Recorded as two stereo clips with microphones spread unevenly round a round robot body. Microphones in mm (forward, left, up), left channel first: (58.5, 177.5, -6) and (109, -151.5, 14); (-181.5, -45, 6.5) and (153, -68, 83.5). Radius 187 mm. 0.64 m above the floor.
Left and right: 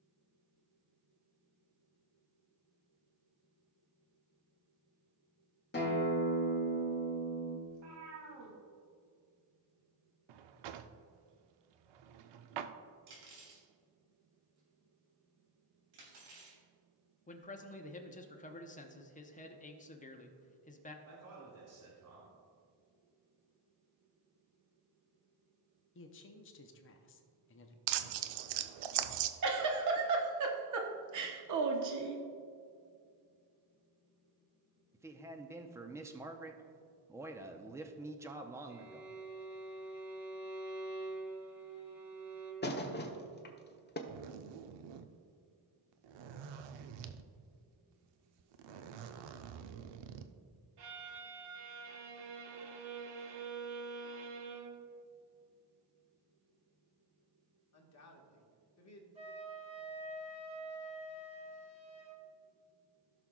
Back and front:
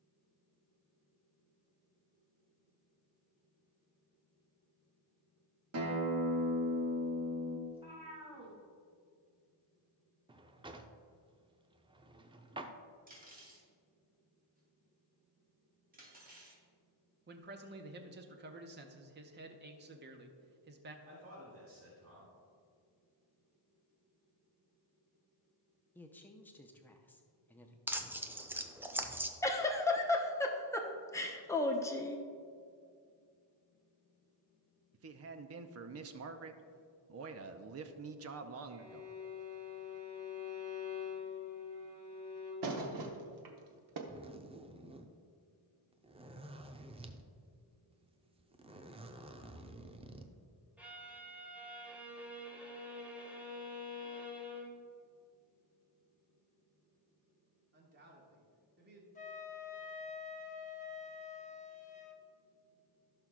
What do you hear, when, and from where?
5.7 s a guitar: 45° left, 1.5 m
7.7 s a cat meowing: 80° right, 2 m
10.3 s a drawer: 80° right, 0.5 m
13.1 s cutlery clinking: 70° right, 3 m
17.3 s a man speaking: 55° left, 0.7 m
21.1 s a man speaking: 55° right, 3 m
25.9 s a woman speaking: 110° left, 0.6 m
27.9 s tearing paper: 85° right, 0.5 m
29.4 s a giggle: 115° right, 0.8 m
34.9 s a man speaking: straight ahead, 0.6 m
38.7 s a violin: 5° left, 3 m
42.6 s a thud: 35° left, 0.9 m
44.1 s a zipper: 80° right, 0.6 m
50.8 s a violin: 90° right, 1.0 m
57.7 s a man speaking: 65° left, 1.5 m
59.1 s a flute: 150° right, 1.0 m